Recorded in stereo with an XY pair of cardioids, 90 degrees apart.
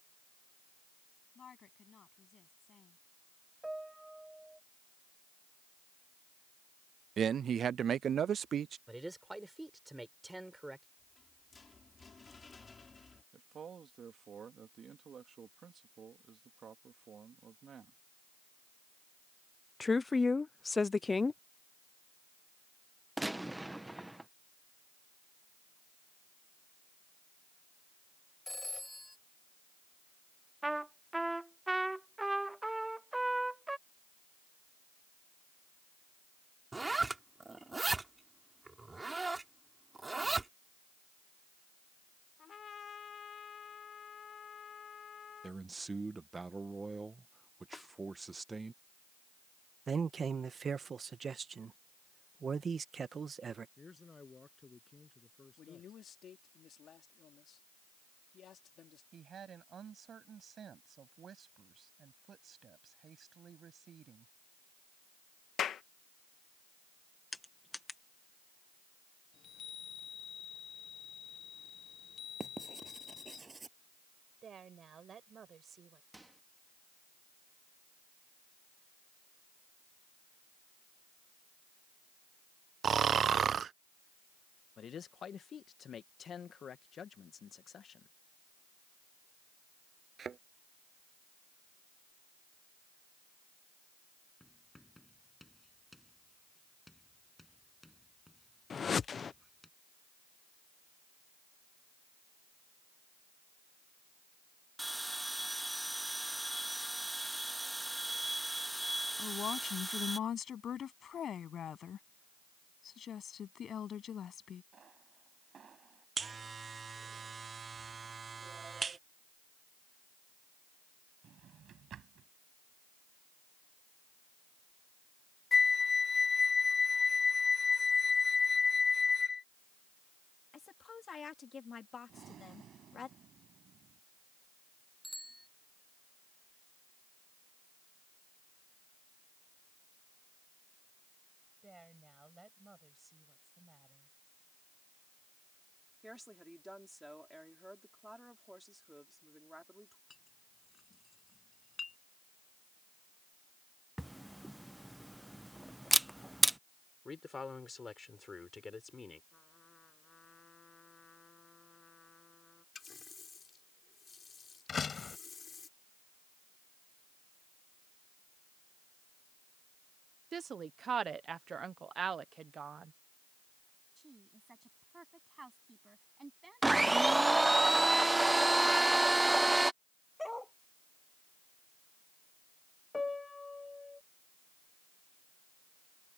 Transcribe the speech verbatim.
Margaret could not resist saying. Then he had to make another speech. But it is quite a feat to make ten correct. It follows, therefore, that the intellectual principle is the proper form of man. True for you, says the king. There ensued a battle royal, which for sustained. Then came the fearful suggestion, were these kettles ever... Piers and I walked till we came to the first When he knew his state in this last illness, he asked them to... He had an uncertain sense of whispers and footsteps hastily receding. There now, let Mother see what... But it is quite a feat to make ten correct judgments in succession. Or watching for the monster bird of prey, rather, suggested the elder Gillespie. I suppose I ought to give my box to them, rather... There now, let Mother see what's the matter. Scarcely had he done so ere he heard the clatter of horses' hooves moving rapidly toward... Read the following selection through to get its meaning. Cicely caught it after Uncle Alec had gone. She is such a perfect housekeeper and fancy.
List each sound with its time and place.
1.4 s a woman speaking: 50° left
3.6 s a piano: 10° right
7.2 s a man speaking: 60° right
8.9 s a man speaking: 10° right
11.0 s a rattle: 35° left
13.3 s a man speaking: 55° right
19.8 s a woman speaking: 30° left
23.2 s a gunshot: 10° right
28.5 s a phone ringing: 10° left
30.6 s a trumpet: 15° right
36.7 s a zipper: 25° right
42.4 s a trumpet: 55° left
45.4 s a man speaking: 25° right
47.7 s a snare drum: 40° left
49.9 s a man speaking: 45° right
53.8 s a man speaking: 30° left
55.6 s a man speaking: 65° left
59.1 s a woman speaking: 55° right
65.6 s a clap: 70° left
67.3 s crushing: 15° left
69.3 s a chime: 55° left
72.4 s writing: 25° right
74.4 s a woman speaking: 55° right
76.1 s a microwave: 15° right
82.8 s snoring: 60° right
84.8 s a man speaking: 60° left
90.2 s a thud: 50° right
94.4 s writing: 5° left
98.7 s a whoosh: 50° left
104.8 s a bell: 10° right
109.2 s a woman speaking: 60° left
114.7 s a pop: 50° right
116.2 s a buzzer: 40° right
121.2 s a drawer: 70° right
125.5 s a flute: 35° left
130.5 s a woman speaking: 45° left
132.1 s breathing: 65° right
135.0 s a bicycle bell: straight ahead
141.6 s a woman speaking: 20° right
146.0 s a woman speaking: 5° right
150.1 s a clink: 35° left
154.0 s a camera shutter: 5° right
157.1 s a man speaking: 30° left
159.3 s a trumpet: 35° left
162.8 s a running tap: 40° left
164.7 s a door slam: 45° left
170.3 s a woman speaking: 50° right
174.0 s a woman speaking: 20° right
176.6 s a blender: 15° right
180.2 s a dog barking: 10° left
182.9 s a piano: 20° left